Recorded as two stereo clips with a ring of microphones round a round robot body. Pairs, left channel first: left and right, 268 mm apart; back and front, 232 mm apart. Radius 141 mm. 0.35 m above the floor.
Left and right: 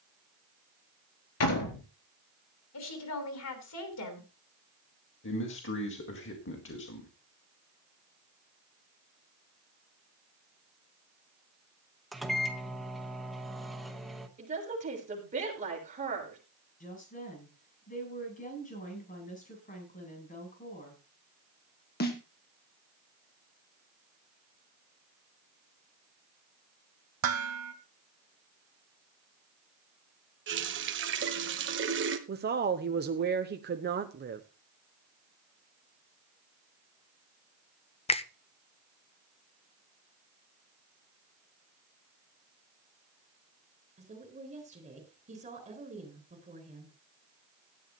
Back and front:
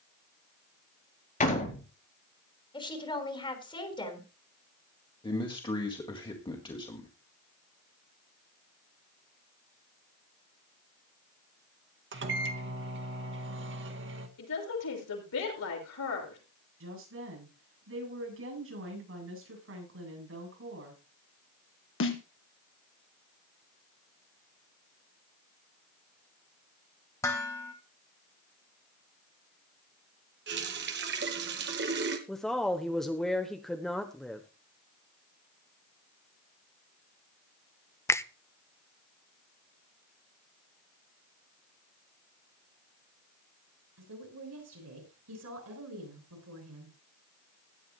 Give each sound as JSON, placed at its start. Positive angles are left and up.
{"t": 1.4, "sound": "a door slam", "azimuth_deg": 125, "distance_m": 4.5}
{"t": 2.7, "sound": "a woman speaking", "azimuth_deg": 110, "distance_m": 4.0}
{"t": 5.2, "sound": "a man speaking", "azimuth_deg": 115, "distance_m": 1.9}
{"t": 12.1, "sound": "a microwave", "azimuth_deg": 0, "distance_m": 1.7}
{"t": 14.4, "sound": "a woman speaking", "azimuth_deg": -155, "distance_m": 6.0}
{"t": 16.8, "sound": "a woman speaking", "azimuth_deg": 30, "distance_m": 10.0}
{"t": 22.0, "sound": "a snare drum", "azimuth_deg": 145, "distance_m": 2.0}
{"t": 27.2, "sound": "dishes clattering", "azimuth_deg": -100, "distance_m": 1.9}
{"t": 30.5, "sound": "a running tap", "azimuth_deg": -45, "distance_m": 1.6}
{"t": 32.3, "sound": "a woman speaking", "azimuth_deg": -95, "distance_m": 1.0}
{"t": 38.1, "sound": "a finger snap", "azimuth_deg": 115, "distance_m": 0.7}
{"t": 44.0, "sound": "a woman speaking", "azimuth_deg": -25, "distance_m": 6.0}